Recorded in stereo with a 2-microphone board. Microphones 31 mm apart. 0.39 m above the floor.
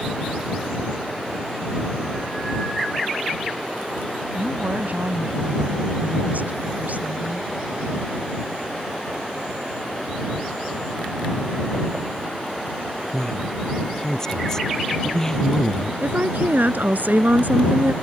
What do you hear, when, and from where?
4.3 s a woman speaking: 65° right (ahead or behind)
13.1 s a woman speaking: 15° left (ahead or behind)
16.0 s a woman speaking: 70° right (ahead or behind)